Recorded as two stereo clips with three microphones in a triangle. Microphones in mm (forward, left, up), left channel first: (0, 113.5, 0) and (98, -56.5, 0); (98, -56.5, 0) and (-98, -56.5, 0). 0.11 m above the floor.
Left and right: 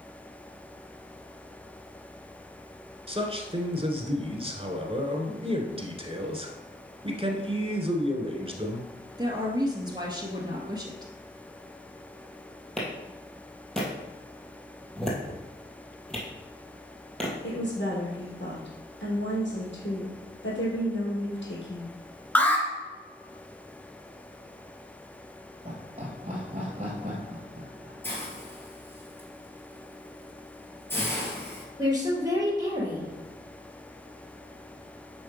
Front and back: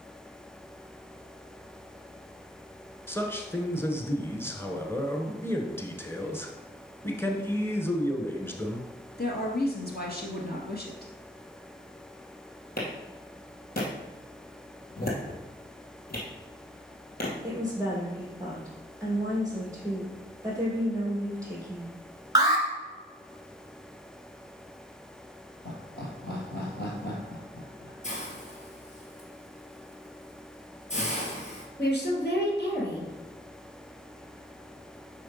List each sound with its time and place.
3.1 s a man speaking: 65° right, 1.2 m
9.2 s a woman speaking: 5° left, 1.7 m
12.8 s a clap: 30° left, 2 m
17.4 s a woman speaking: 110° left, 3 m
22.4 s an alarm: straight behind, 1.5 m
25.6 s laughter: 5° right, 2.5 m
28.0 s a hiss: 45° left, 1.9 m
31.8 s a woman speaking: 10° left, 3 m